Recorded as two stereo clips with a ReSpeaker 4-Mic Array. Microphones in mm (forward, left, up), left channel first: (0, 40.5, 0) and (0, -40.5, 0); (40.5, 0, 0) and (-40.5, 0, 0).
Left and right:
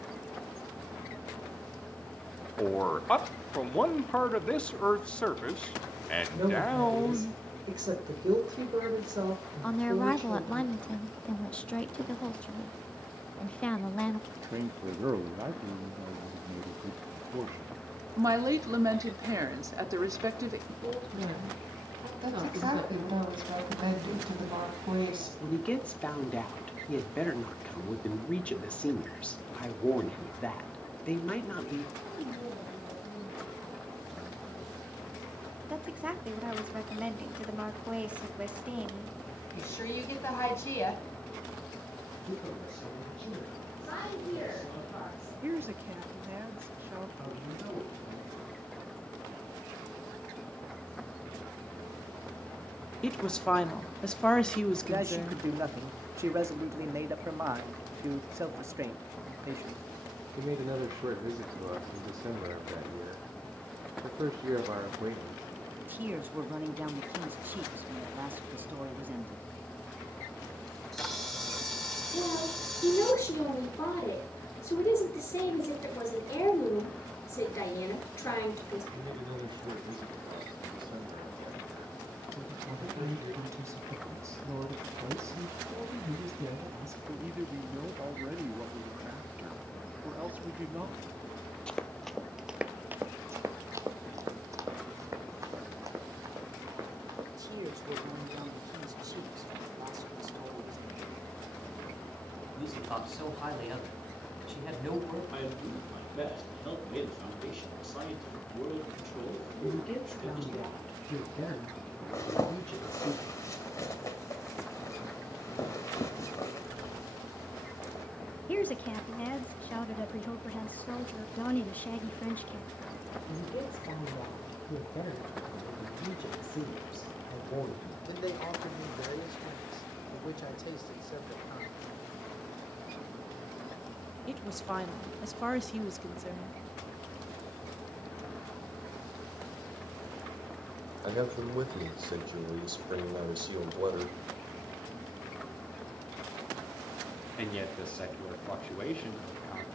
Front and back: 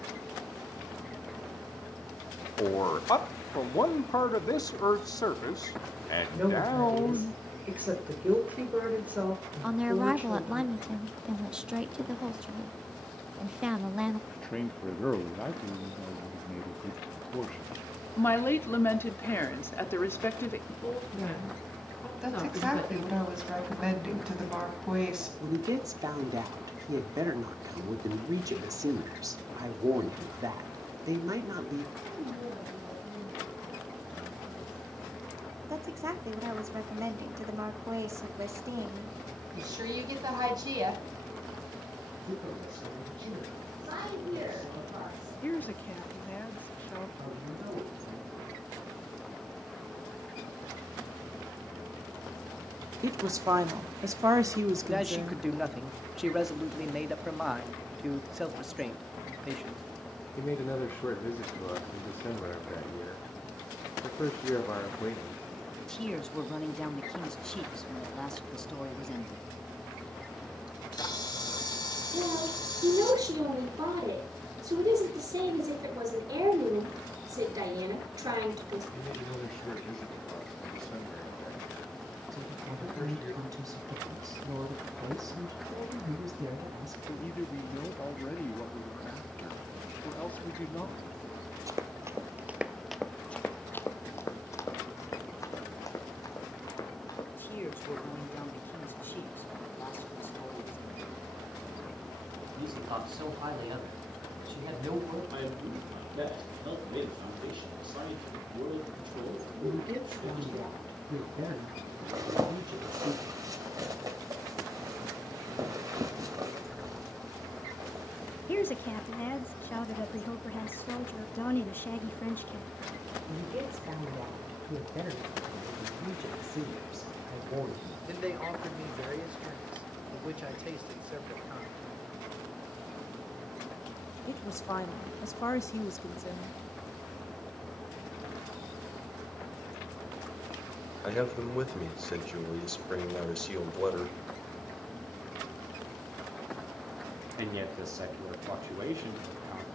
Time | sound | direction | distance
2.6 | a man speaking | 15° left | 0.9 m
6.3 | a woman speaking | 110° right | 2.5 m
9.6 | a woman speaking | 130° left | 0.7 m
14.3 | a man speaking | 75° right | 0.7 m
18.2 | a woman speaking | 55° right | 1.2 m
20.7 | a woman speaking | 70° right | 6 m
22.2 | a woman speaking | 100° right | 4 m
25.4 | a woman speaking | 160° left | 1.5 m
31.9 | a woman speaking | straight behind | 5.5 m
35.7 | a woman speaking | 160° right | 1.4 m
39.5 | a woman speaking | 145° left | 4 m
42.1 | a man speaking | 170° left | 10 m
43.8 | a woman speaking | 160° left | 6.5 m
45.4 | a woman speaking | 50° right | 0.9 m
47.2 | a man speaking | 175° left | 6.5 m
53.0 | a woman speaking | 165° left | 1.1 m
54.9 | a man speaking | 100° right | 0.9 m
60.4 | a man speaking | 60° right | 1.2 m
65.9 | a man speaking | 75° right | 1.1 m
70.7 | a camera shutter | 5° left | 2.5 m
72.1 | a woman speaking | 150° left | 8 m
78.9 | a man speaking | 85° right | 4.5 m
82.3 | a woman speaking | 140° right | 5 m
87.1 | a man speaking | 45° right | 1.3 m
91.7 | running footsteps | 165° left | 0.8 m
97.4 | a man speaking | 60° right | 2.0 m
102.5 | a man speaking | 175° right | 5 m
105.3 | a man speaking | 175° right | 7 m
109.6 | a woman speaking | 170° left | 7.5 m
112.1 | a zipper | 140° left | 2 m
118.5 | a woman speaking | 40° left | 1.0 m
123.3 | a woman speaking | 135° left | 2.5 m
128.1 | a man speaking | 105° left | 1.6 m
134.3 | a woman speaking | straight ahead | 0.7 m
141.0 | a man speaking | 85° right | 1.8 m
147.4 | a man speaking | 160° left | 1.4 m